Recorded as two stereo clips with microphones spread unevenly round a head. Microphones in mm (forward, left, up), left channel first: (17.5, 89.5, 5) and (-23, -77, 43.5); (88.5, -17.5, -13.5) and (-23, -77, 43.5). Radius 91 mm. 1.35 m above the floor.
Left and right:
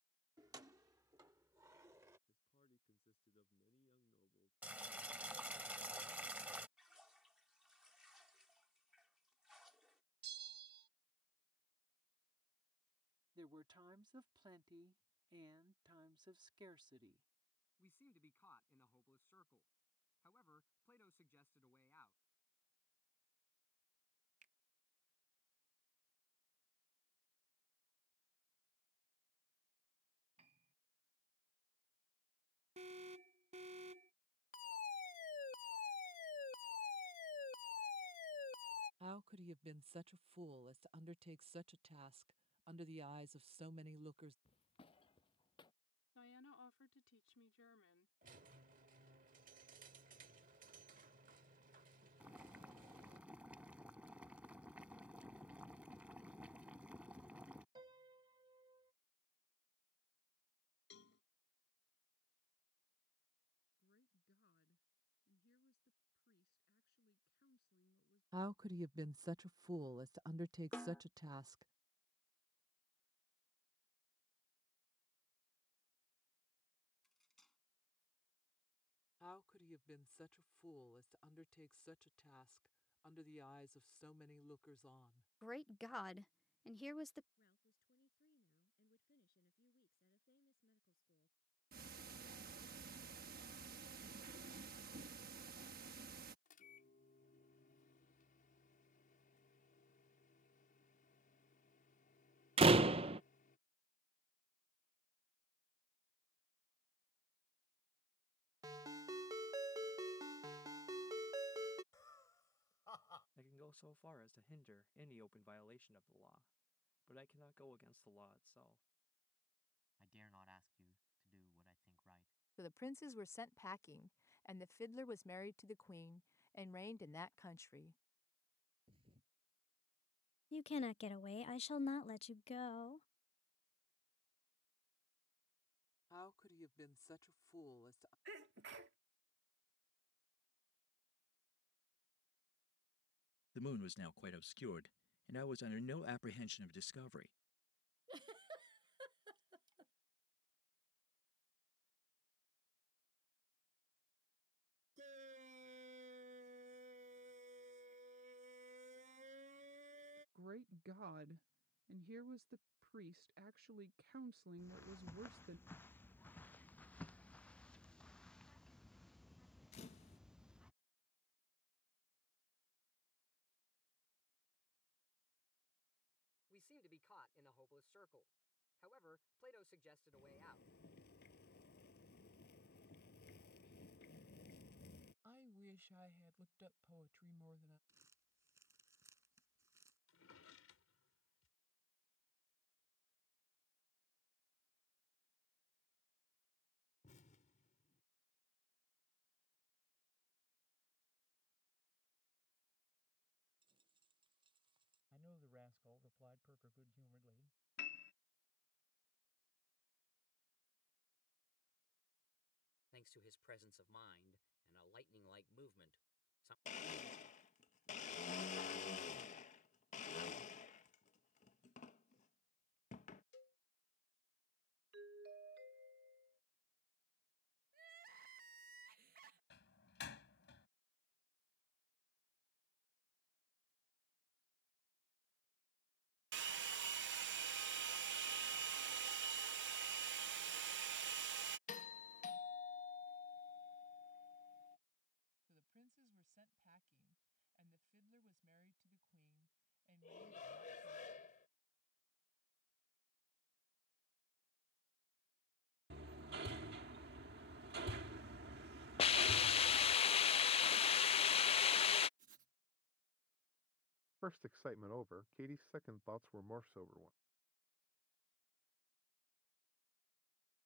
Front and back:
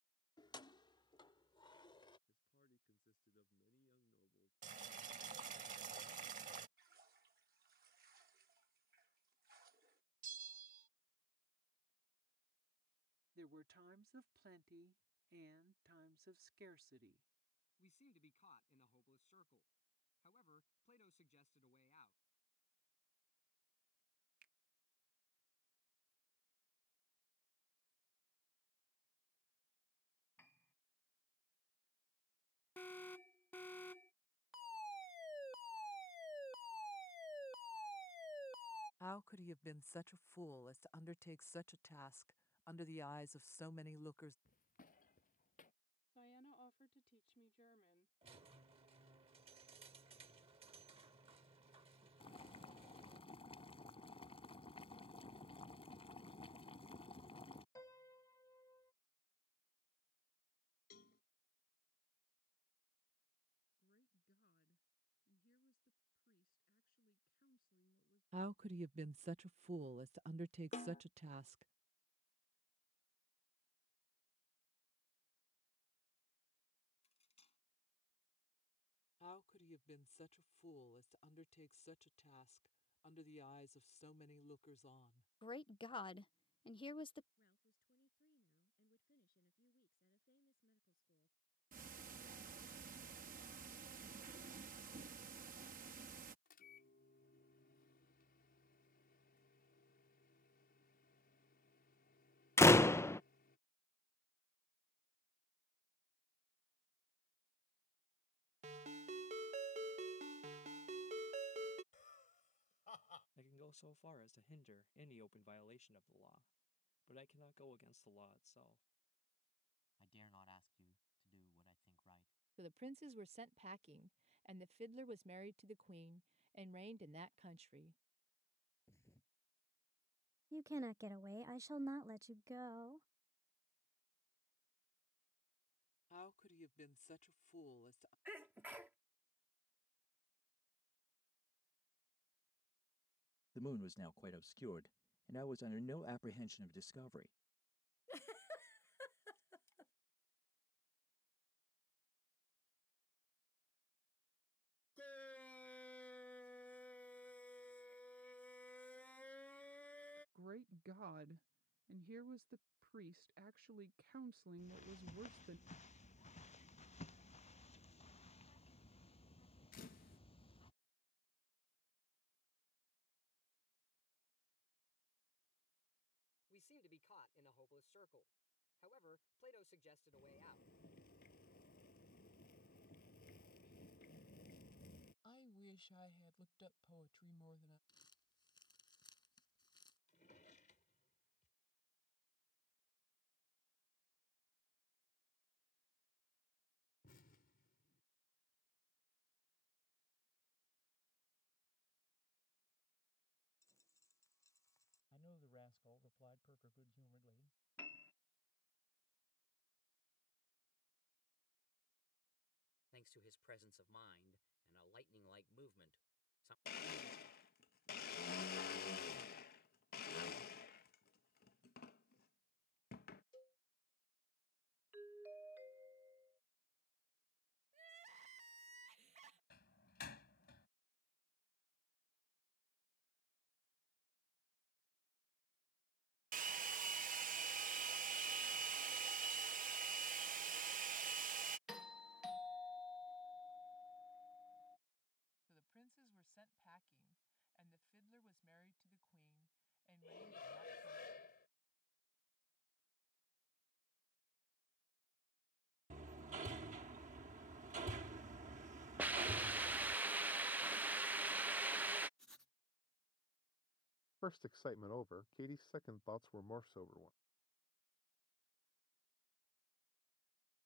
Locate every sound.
0.4 s keys jangling: 35° right; by 2.2 s 30° right
2.3 s a man speaking: 20° left
4.6 s boiling: straight behind
6.8 s a splash: 170° left
10.2 s a bell: 135° right
13.3 s a woman speaking: 170° right
17.8 s a man speaking: 5° right
24.4 s a finger snap: 155° right
30.4 s a piano: 45° right
32.8 s an alarm: 50° right
34.5 s a fire alarm: 115° left
39.0 s a woman speaking: 45° right
44.5 s footsteps: 15° left; by 45.7 s 10° left
46.1 s a woman speaking: 85° left
48.2 s a squeak: 135° right
52.2 s boiling: 30° right
57.8 s a piano: 40° right
60.9 s a cowbell: 50° left
63.8 s a woman speaking: 40° left
68.3 s a woman speaking: 165° right
70.7 s a snare drum: 10° right
77.0 s cutlery clinking: 15° right
79.2 s a woman speaking: 10° right
85.4 s a woman speaking: 10° right
87.4 s a woman speaking: 35° left
91.7 s ticking: 140° right
96.5 s a microwave: 30° left
102.6 s a door slam: 55° right
108.6 s a ringtone: 170° right
111.9 s laughter: straight ahead
113.4 s a man speaking: 5° right
120.0 s a man speaking: 20° right
122.6 s a woman speaking: 145° left
128.9 s a thud: 45° right
130.5 s a woman speaking: 130° left
136.1 s a woman speaking: 5° left
138.2 s a sneeze: 75° right
143.6 s a man speaking: 105° left
148.1 s a giggle: 35° right
155.0 s a shout: 50° right
160.3 s a woman speaking: 140° right
164.6 s footsteps: straight ahead; by 170.7 s 20° right
169.7 s a camera shutter: 20° left
176.5 s a man speaking: 10° right
180.1 s a zipper: 40° left
185.2 s a woman speaking: 25° right
187.9 s crumpling: 30° right
190.1 s a drawer: 90° left
197.0 s an explosion: 25° left
203.6 s a dropped coin: 40° right
205.1 s a man speaking: 20° right
207.8 s a piano: 105° left
212.9 s a man speaking: 35° left
216.7 s a blender: 20° left
223.3 s a cowbell: 90° left
224.9 s a doorbell: 70° right
227.7 s crying: 140° right
229.5 s a door slam: 45° left
236.3 s a hair dryer: 125° right
241.7 s a doorbell: 110° left
245.5 s a woman speaking: 55° right
250.0 s a shout: 25° left
255.9 s hammering: 135° right
259.0 s a hiss: 115° left
262.2 s writing: 55° right
264.2 s a man speaking: 15° right